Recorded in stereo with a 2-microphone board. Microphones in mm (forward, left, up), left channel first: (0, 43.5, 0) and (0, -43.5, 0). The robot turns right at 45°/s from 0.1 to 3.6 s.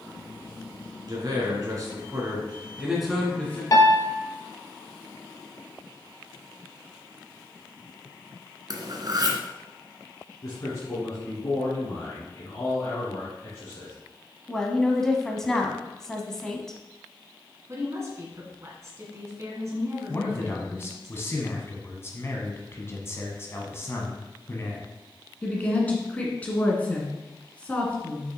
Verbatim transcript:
Javert addressed the porter in a tone befitting. This principle must be borne in mind in all our work exercises. Well, you know the difference now, says the saint. But he must be perplexed if the affair has never... One of the daughters was soon afterwards married to Genseric's eldest son, Hunet. He began to creep towards him, softly,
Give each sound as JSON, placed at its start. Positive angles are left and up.
{"t": 1.1, "sound": "a man speaking", "azimuth_deg": -90, "distance_m": 2.5}
{"t": 3.7, "sound": "a piano", "side_deg": 45, "distance_m": 0.7}
{"t": 8.7, "sound": "cutlery clinking", "side_deg": -50, "distance_m": 1.0}
{"t": 10.4, "sound": "a man speaking", "side_deg": 35, "distance_m": 2.0}
{"t": 14.5, "sound": "a woman speaking", "side_deg": 5, "distance_m": 1.1}
{"t": 17.7, "sound": "a woman speaking", "side_deg": -35, "distance_m": 2.0}
{"t": 20.1, "sound": "a man speaking", "side_deg": 30, "distance_m": 1.1}
{"t": 25.4, "sound": "a woman speaking", "side_deg": 15, "distance_m": 1.8}